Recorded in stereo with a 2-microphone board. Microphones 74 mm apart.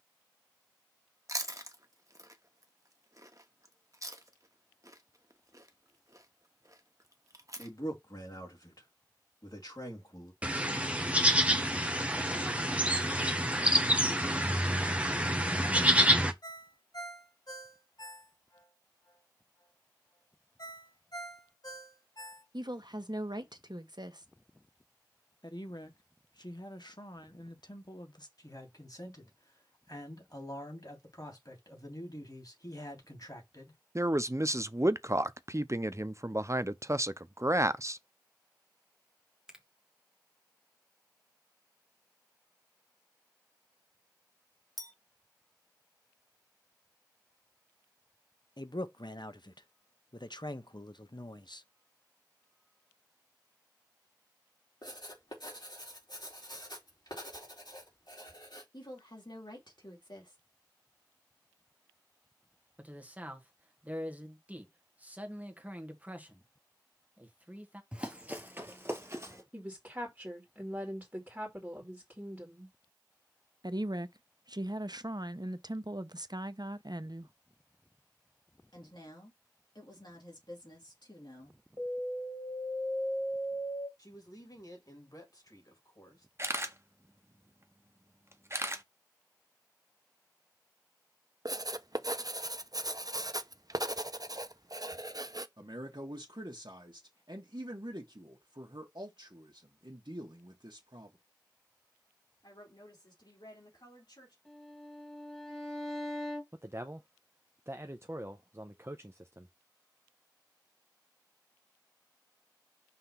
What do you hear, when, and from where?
1.3 s chewing: 50° right (ahead or behind), 1.0 m
7.6 s a man speaking: 70° left (ahead or behind), 2.5 m
10.4 s a bird: 15° right (ahead or behind), 0.9 m
16.4 s a ringtone: 65° left (ahead or behind), 2.5 m
22.5 s a woman speaking: 70° right (ahead or behind), 1.2 m
25.4 s a woman speaking: 70° left (ahead or behind), 1.3 m
28.4 s a man speaking: 60° left (ahead or behind), 3 m
34.0 s a man speaking: 45° right (ahead or behind), 0.5 m
39.5 s a finger snap: 10° right (ahead or behind), 1.4 m
44.8 s a clink: 55° right (ahead or behind), 1.2 m
48.6 s a man speaking: 80° left, 0.8 m
54.8 s writing: 75° left (ahead or behind), 3.5 m
58.7 s a woman speaking: 80° left, 2 m
62.8 s a man speaking: 20° right (ahead or behind), 1.5 m
67.9 s running footsteps: 15° right (ahead or behind), 1.5 m; by 69.4 s 40° right (ahead or behind), 1.8 m
69.5 s a woman speaking: 25° right (ahead or behind), 2 m
73.6 s a woman speaking: 65° right (ahead or behind), 0.6 m
78.7 s a woman speaking: 80° left, 3 m
81.8 s an alarm: 45° left (ahead or behind), 2.5 m
84.0 s a man speaking: 60° left (ahead or behind), 3 m
86.4 s a camera shutter: 35° right (ahead or behind), 0.7 m
91.5 s writing: 60° right (ahead or behind), 0.5 m
95.6 s a man speaking: 85° right, 1.2 m
102.4 s a woman speaking: 75° left (ahead or behind), 3 m
104.5 s a violin: 5° left (ahead or behind), 1.8 m
106.5 s a man speaking: 35° right (ahead or behind), 0.6 m